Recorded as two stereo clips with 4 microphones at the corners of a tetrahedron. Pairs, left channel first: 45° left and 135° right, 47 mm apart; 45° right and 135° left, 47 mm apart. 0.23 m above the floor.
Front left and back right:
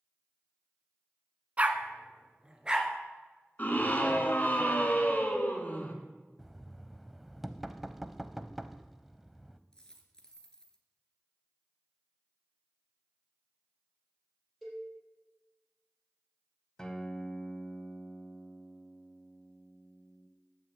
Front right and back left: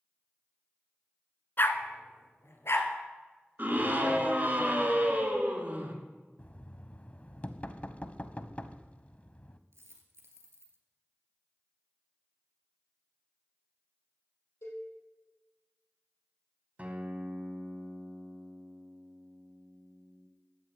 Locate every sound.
1.6 s a dog barking: 75° right, 1.1 m; by 2.9 s 60° right, 1.9 m
3.6 s a scream: 95° left, 2.5 m
6.4 s knocking: 50° right, 0.7 m
9.7 s a dropped coin: 120° left, 2 m
14.6 s a cowbell: 50° right, 4.5 m
16.8 s a guitar: 110° left, 1.4 m